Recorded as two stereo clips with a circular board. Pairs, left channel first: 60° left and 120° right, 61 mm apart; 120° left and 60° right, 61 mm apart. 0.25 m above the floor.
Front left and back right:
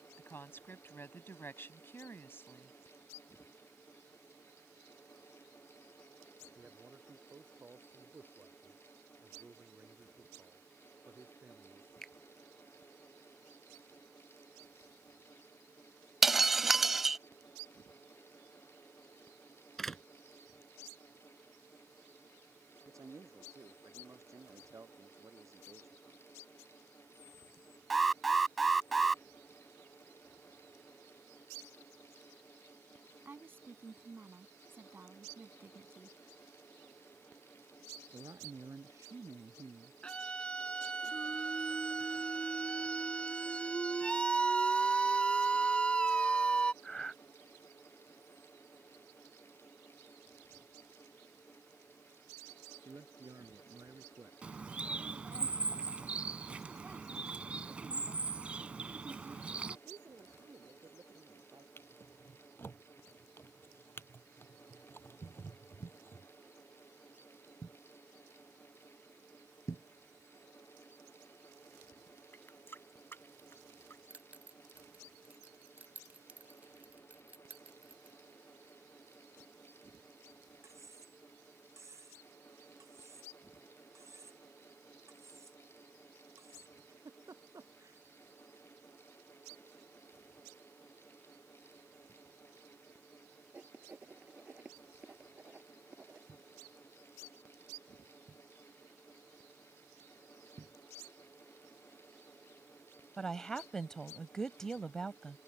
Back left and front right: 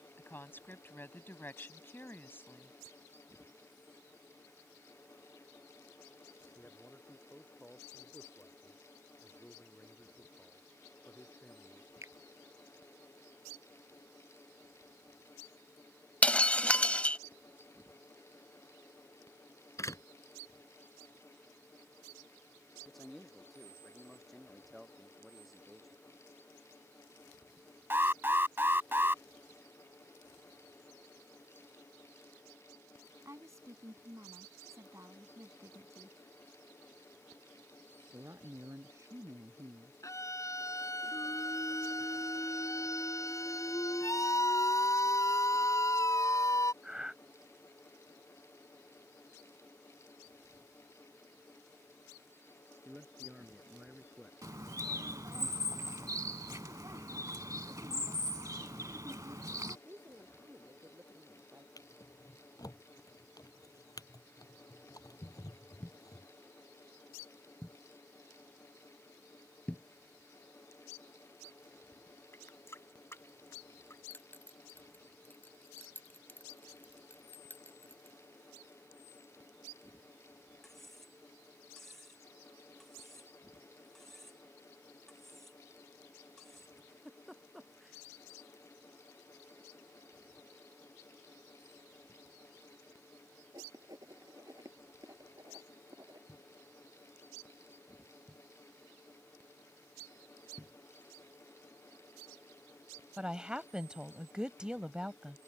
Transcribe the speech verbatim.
The conscript read the direction curiously. He had one or two close calls from bushwhackers and roving rangers with calls, but his family was fine. It's unusual too, like he most generally tells me what he is engaged with. I was speaking to Mama, said Dolly with dignity. Rotten schooling here. He left the army at my request. But I have been told a good deal about them.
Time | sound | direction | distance
0.2 | a woman speaking | 85° left | ?
6.5 | a man speaking | straight behind | ?
12.0 | a finger snap | 25° right | ?
16.2 | breaking glass | 160° left | ?
19.8 | a door slam | 145° left | ?
22.9 | a man speaking | 155° right | ?
27.9 | an alarm | 30° right | ?
33.2 | a woman speaking | 75° right | ?
38.1 | a woman speaking | 95° right | ?
40.0 | a scream | 130° left | ?
46.8 | breathing | straight ahead | ?
52.9 | a man speaking | 135° right | ?
54.4 | a bird | 50° right | ?
59.9 | a woman speaking | 115° right | ?
61.8 | a drawer | 110° left | ?
65.8 | a thud | 50° left | ?
72.3 | a running tap | 95° left | ?
74.1 | a bell | 175° left | ?
80.6 | cutlery clinking | 155° right | ?
86.8 | a giggle | 150° right | ?
93.5 | writing | 55° right | ?
96.3 | a thud | 120° right | ?
103.2 | a woman speaking | 10° right | ?